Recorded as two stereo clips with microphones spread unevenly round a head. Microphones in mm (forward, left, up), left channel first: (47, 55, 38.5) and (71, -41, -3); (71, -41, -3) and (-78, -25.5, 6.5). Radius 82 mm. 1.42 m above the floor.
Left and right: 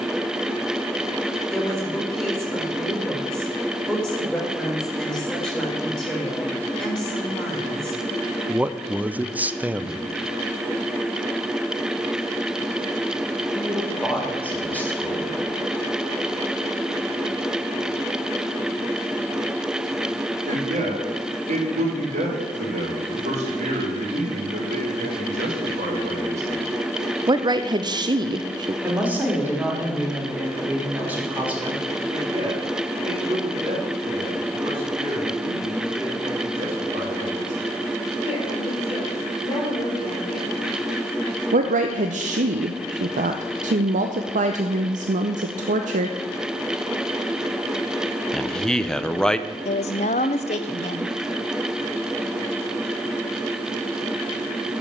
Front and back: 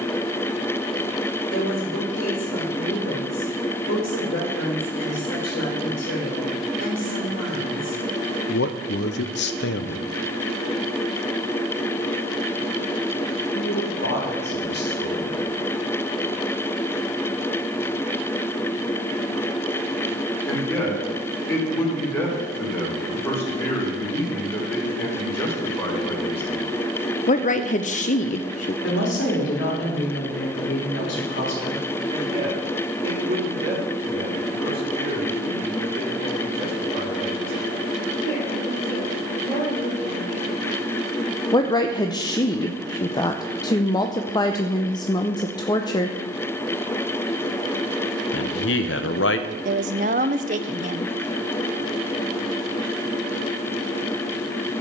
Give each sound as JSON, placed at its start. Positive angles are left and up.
{"t": 1.5, "sound": "a woman speaking", "azimuth_deg": 20, "distance_m": 5.0}
{"t": 8.5, "sound": "a man speaking", "azimuth_deg": -5, "distance_m": 0.6}
{"t": 13.6, "sound": "a man speaking", "azimuth_deg": 25, "distance_m": 2.5}
{"t": 20.5, "sound": "a man speaking", "azimuth_deg": -80, "distance_m": 4.0}
{"t": 27.3, "sound": "a woman speaking", "azimuth_deg": -40, "distance_m": 0.5}
{"t": 28.8, "sound": "a woman speaking", "azimuth_deg": 0, "distance_m": 3.5}
{"t": 32.1, "sound": "a man speaking", "azimuth_deg": -135, "distance_m": 3.5}
{"t": 38.2, "sound": "a woman speaking", "azimuth_deg": 55, "distance_m": 5.0}
{"t": 41.5, "sound": "a woman speaking", "azimuth_deg": -70, "distance_m": 0.6}
{"t": 48.3, "sound": "a man speaking", "azimuth_deg": 25, "distance_m": 0.7}
{"t": 49.6, "sound": "a woman speaking", "azimuth_deg": 125, "distance_m": 0.5}